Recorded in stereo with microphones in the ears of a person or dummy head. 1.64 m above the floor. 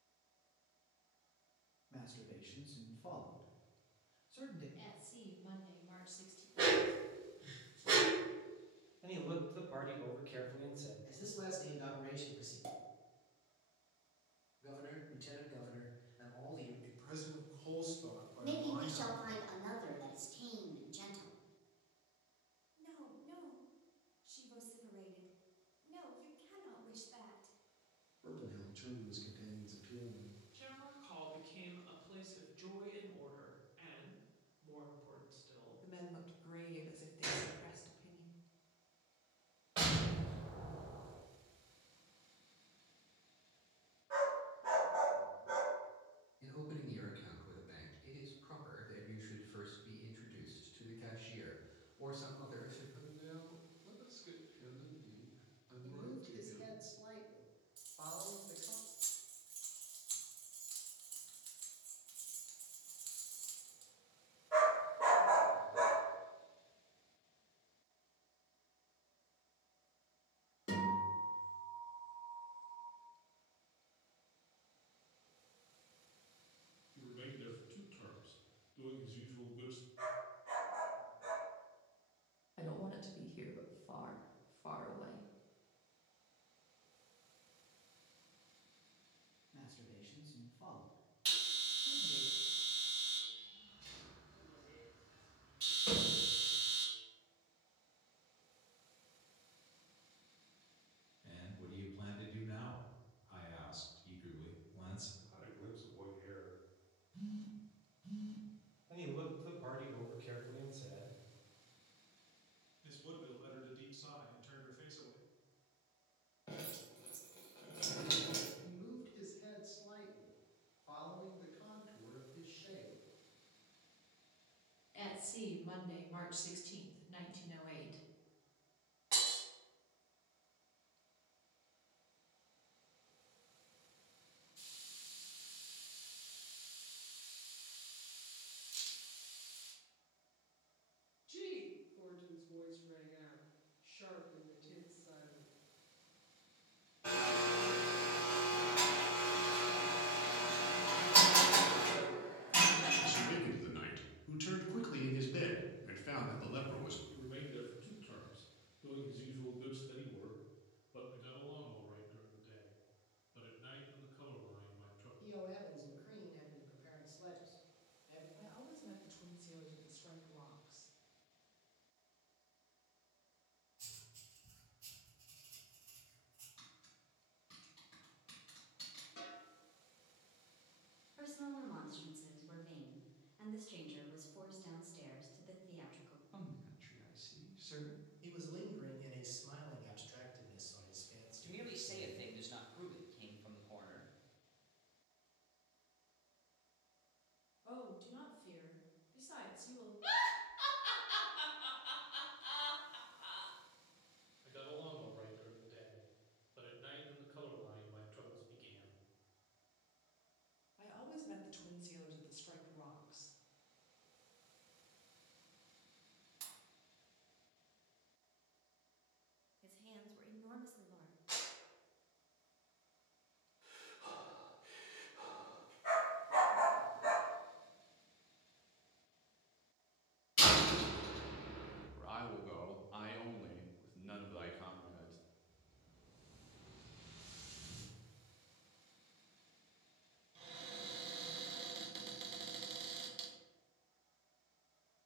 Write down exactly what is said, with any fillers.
Masturbation soon followed. Certain days. At sea, Monday, March sixteenth. Then he looked the party over carefully and said, "Is this last named operation proceeding? Governor, Lieutenant Governor, and all the A President Colesthorpe. Maybe we shall find another that is tame and gentle." No, no, she vociferated. No, you cannot wish that. Urbanhill turned to his companions appealingly. Shamrock Hall became a place of joy and order, and, more important still, the men looked grave as if they suppressed opinion. In opening your account with a bank, it is proper that you should first be introduced to the cashier or some other official. Now, let us get pen and ink. He moved his head slightly, following the company. He remained there for two terms, doing his usual good stuff. I don't want it to be here, but far, far away. Masturbation soon followed. And what do you plan to do now? I asked eagerly, glancing. I had a glimpse of white hair. Then he looked the party over carefully and said, Miss Woodville uttered a deep sigh and turned her face away. He moved his head slightly, following the contour of his shade. At sea, Monday, March sixteenth, nineteen oh eight. Thornton's voice rang out, sharp in the tense silence. He awakened to the knight, who turned quickly in his bed and found that the leper was... He remained there for two terms, doing his usual good steady work, but we got along all right during the day. But at night, when the color line might trouble... E O Evans and Crean had been preparing sledges. I always met the twin sailors at the Strike Rocks. Personal remonstrances were vain, and the stranger was forced downstairs to the theatrical. On the country, I see, sir. He was lingering in a smiling abstractedness on his fancy. To merely say a thing does not prove it came from the corner. Oh, do not fear. Besides, you will... I got along all right during the day, but at night in the color line, my troubles began. I always met the twin sailors at the Strike Rocks. His hands were enormously large. Where I will go, I only, with none of thy comrades.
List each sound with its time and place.
1.9 s a man speaking: 15° left (ahead or behind), 0.8 m; by 4.7 s 25° left (ahead or behind), 1.0 m
4.8 s a woman speaking: 35° left (ahead or behind), 1.0 m
6.6 s a dog barking: 25° right (ahead or behind), 1.1 m
9.0 s a man speaking: 10° right (ahead or behind), 0.9 m
11.0 s a man speaking: 70° left (ahead or behind), 1.5 m
12.6 s a pop: 45° right (ahead or behind), 0.9 m
14.6 s a man speaking: 20° left (ahead or behind), 0.9 m
16.8 s a man speaking: 65° right (ahead or behind), 0.9 m
18.4 s a woman speaking: 70° right (ahead or behind), 0.9 m
22.8 s a woman speaking: 55° right (ahead or behind), 0.8 m
28.2 s a man speaking: 80° right, 1.1 m
30.5 s a woman speaking: 75° right (ahead or behind), 0.9 m
35.8 s a woman speaking: 30° left (ahead or behind), 0.5 m
37.2 s a gunshot: 20° right (ahead or behind), 1.4 m
39.8 s an explosion: 30° right (ahead or behind), 1.2 m
44.1 s a dog barking: 15° right (ahead or behind), 1.0 m
46.4 s a man speaking: 60° left (ahead or behind), 1.9 m
52.9 s a woman speaking: 15° right (ahead or behind), 0.9 m
55.8 s a woman speaking: 55° right (ahead or behind), 1.0 m
57.8 s keys jangling: 25° right (ahead or behind), 0.7 m
64.5 s a dog barking: 5° right (ahead or behind), 1.0 m
70.7 s a guitar: 40° left (ahead or behind), 1.7 m
77.0 s a man speaking: 50° left (ahead or behind), 1.4 m
80.0 s a dog barking: 35° right (ahead or behind), 2.0 m
82.6 s a woman speaking: 35° left (ahead or behind), 0.5 m
89.5 s a man speaking: 65° left (ahead or behind), 2.0 m
91.2 s a bell: 30° right (ahead or behind), 1.6 m
95.9 s a thud: 45° left (ahead or behind), 1.7 m
101.2 s a man speaking: 70° left (ahead or behind), 1.8 m
105.2 s a man speaking: 35° right (ahead or behind), 1.4 m
107.1 s a phone buzzing: 5° right (ahead or behind), 1.0 m
108.9 s a man speaking: 40° right (ahead or behind), 1.3 m
112.8 s a man speaking: 70° right (ahead or behind), 1.4 m
116.5 s dripping: 20° left (ahead or behind), 0.5 m
118.6 s a woman speaking: 75° left (ahead or behind), 1.7 m
124.9 s a woman speaking: 45° left (ahead or behind), 0.8 m
129.1 s breaking glass: 15° right (ahead or behind), 0.9 m
134.6 s frying: 60° left (ahead or behind), 1.7 m
138.7 s a crack: 60° right (ahead or behind), 0.9 m
141.3 s a woman speaking: 50° left (ahead or behind), 1.3 m
147.0 s a blender: 10° left (ahead or behind), 1.2 m
153.0 s a man speaking: 80° left, 0.7 m
157.1 s a man speaking: 40° left (ahead or behind), 0.5 m
161.1 s a man speaking: 65° left (ahead or behind), 1.9 m
165.2 s a man speaking: 85° left, 0.9 m
168.3 s a woman speaking: 25° left (ahead or behind), 1.0 m
173.8 s writing: 15° right (ahead or behind), 1.6 m
176.6 s tapping: 35° left (ahead or behind), 1.1 m
179.2 s a snare drum: 60° left (ahead or behind), 0.8 m
181.2 s a woman speaking: 5° right (ahead or behind), 1.0 m
186.3 s a man speaking: centre (ahead or behind), 0.8 m
188.2 s a man speaking: 85° right, 1.3 m
191.4 s a man speaking: 20° right (ahead or behind), 0.7 m
197.6 s a woman speaking: 60° left (ahead or behind), 1.2 m
200.0 s a giggle: 40° left (ahead or behind), 0.7 m
204.4 s a man speaking: 10° right (ahead or behind), 1.1 m
210.8 s a woman speaking: 40° left (ahead or behind), 0.7 m
216.4 s a pop: 65° right (ahead or behind), 0.6 m
219.6 s a woman speaking: 35° right (ahead or behind), 0.5 m
221.3 s a clap: 25° left (ahead or behind), 1.2 m
223.6 s breathing: 20° right (ahead or behind), 1.3 m
225.8 s a dog barking: 20° left (ahead or behind), 1.0 m
230.4 s a door slam: 65° left (ahead or behind), 1.7 m
232.0 s a man speaking: 5° left (ahead or behind), 0.6 m
235.4 s an explosion: 35° left (ahead or behind), 0.8 m
240.3 s a cupboard door: 30° right (ahead or behind), 0.5 m